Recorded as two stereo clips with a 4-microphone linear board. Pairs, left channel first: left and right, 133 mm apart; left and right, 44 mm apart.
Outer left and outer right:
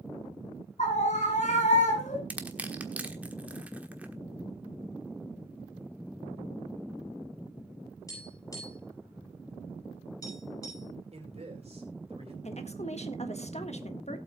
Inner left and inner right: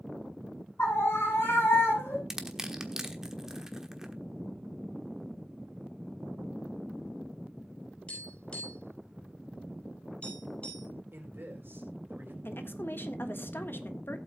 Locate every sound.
0.8 s a scream: 65° left (ahead or behind), 8 m; by 2.2 s 70° left (ahead or behind), 7 m
2.3 s crushing: 10° right (ahead or behind), 1.2 m
8.1 s tapping: 30° left (ahead or behind), 8 m
11.1 s a man speaking: 55° right (ahead or behind), 4 m
12.4 s a woman speaking: 60° left (ahead or behind), 1.4 m